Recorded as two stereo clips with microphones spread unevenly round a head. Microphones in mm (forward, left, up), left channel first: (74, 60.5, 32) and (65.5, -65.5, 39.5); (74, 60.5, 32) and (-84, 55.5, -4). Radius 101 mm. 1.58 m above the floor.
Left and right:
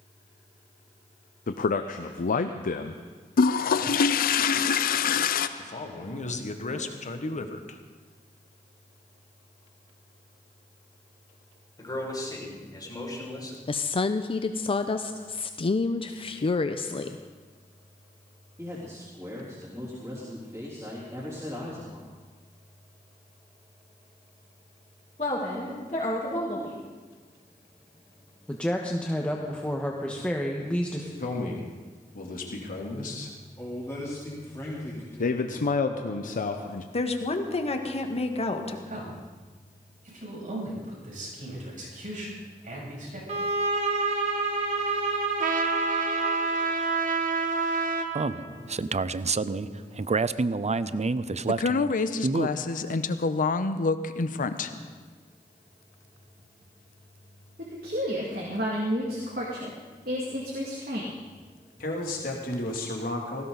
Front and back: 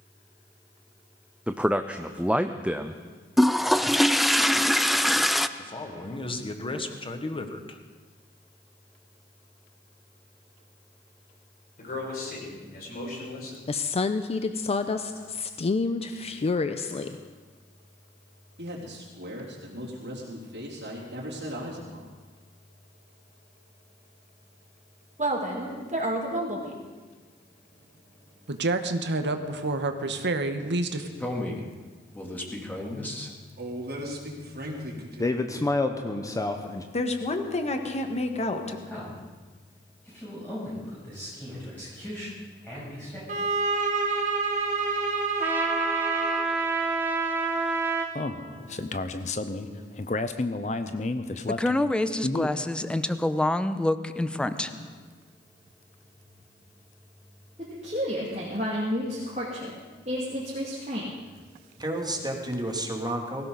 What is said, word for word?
The production of light, then. The following is the address which I delivered. The girl was sitting as motionless. The sun-heated sawdust steamed furiously. He had the squarest and most resolute face I had ever set eyes on. Well then, there are the bumblebee. With Jackson tied up before Harper's Ferry, Lee's def- Tell me, will this be kindness? Oh, let us speak frankly. David smiled to himself. And there's one thing I can't make out. How? If you will only put this scheme into execution and be stepped. Oh, said Tarzan suddenly, and grasping the lion's mane with his left hand. The colonel raised his glasses and took a long look in front. The peculiar thing about a newt's courtship is its restraint. Harold stepped into a sirocco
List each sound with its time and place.
1.5 s a man speaking: 100° left, 0.6 m
3.4 s a toilet flushing: 90° left, 0.5 m
5.6 s a man speaking: 60° left, 1.6 m
11.8 s a man speaking: 25° left, 5.5 m
13.7 s a woman speaking: 40° left, 0.6 m
18.6 s a man speaking: 170° right, 3.5 m
25.2 s a woman speaking: 140° left, 4.5 m
28.5 s a woman speaking: 170° left, 1.1 m
31.2 s a man speaking: 80° left, 3 m
33.6 s a man speaking: 165° left, 3.5 m
35.2 s a man speaking: 70° left, 0.9 m
36.9 s a woman speaking: 45° left, 1.7 m
38.9 s a man speaking: 80° right, 7.5 m
43.3 s a violin: 125° right, 1.2 m
45.4 s a trumpet: 95° right, 1.1 m
48.1 s a man speaking: 60° right, 0.6 m
51.5 s a woman speaking: 80° left, 0.8 m
57.6 s a woman speaking: 120° right, 2.5 m
61.8 s a man speaking: 115° left, 2.5 m